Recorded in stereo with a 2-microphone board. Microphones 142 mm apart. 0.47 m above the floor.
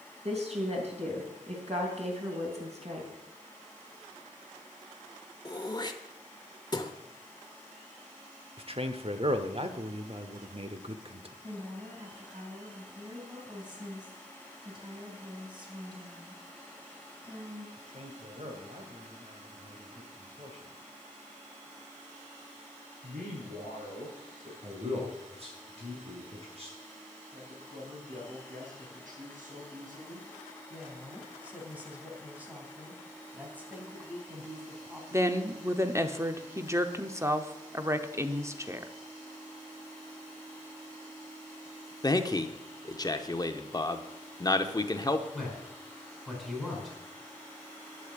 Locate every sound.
0.2 s a woman speaking: 50° right (ahead or behind), 3.5 m
5.5 s throat clearing: 30° left (ahead or behind), 1.0 m
8.6 s a man speaking: 45° right (ahead or behind), 1.0 m
11.4 s a woman speaking: 35° right (ahead or behind), 4 m
17.8 s a man speaking: 50° right (ahead or behind), 2.5 m
23.0 s a man speaking: 80° right, 5.5 m
24.6 s a man speaking: 45° right (ahead or behind), 6 m
27.3 s a man speaking: 75° right (ahead or behind), 4 m
30.7 s a woman speaking: 10° right (ahead or behind), 3 m
35.1 s a woman speaking: 20° right (ahead or behind), 0.8 m
42.0 s a man speaking: 25° left (ahead or behind), 0.9 m
45.3 s a man speaking: 5° right (ahead or behind), 5 m